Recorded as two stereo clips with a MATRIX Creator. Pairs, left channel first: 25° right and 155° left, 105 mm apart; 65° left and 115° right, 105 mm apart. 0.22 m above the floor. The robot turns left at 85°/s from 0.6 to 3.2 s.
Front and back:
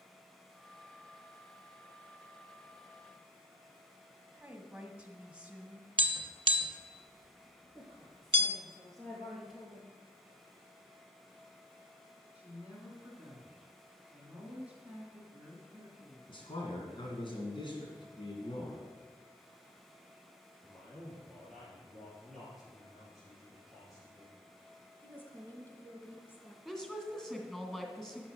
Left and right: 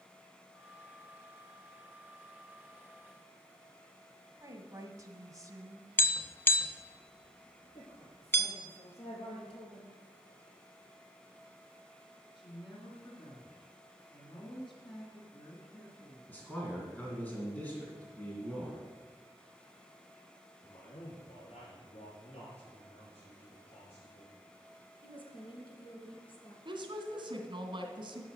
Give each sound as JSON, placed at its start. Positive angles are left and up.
{"t": 4.4, "sound": "a woman speaking", "azimuth_deg": -135, "distance_m": 1.3}
{"t": 6.0, "sound": "tapping", "azimuth_deg": 130, "distance_m": 0.5}
{"t": 7.8, "sound": "a woman speaking", "azimuth_deg": 65, "distance_m": 4.0}
{"t": 12.3, "sound": "a woman speaking", "azimuth_deg": 85, "distance_m": 2.0}
{"t": 16.3, "sound": "a man speaking", "azimuth_deg": -5, "distance_m": 2.5}
{"t": 20.6, "sound": "a man speaking", "azimuth_deg": 65, "distance_m": 4.5}
{"t": 25.0, "sound": "a woman speaking", "azimuth_deg": 45, "distance_m": 2.5}
{"t": 26.6, "sound": "a woman speaking", "azimuth_deg": -105, "distance_m": 2.0}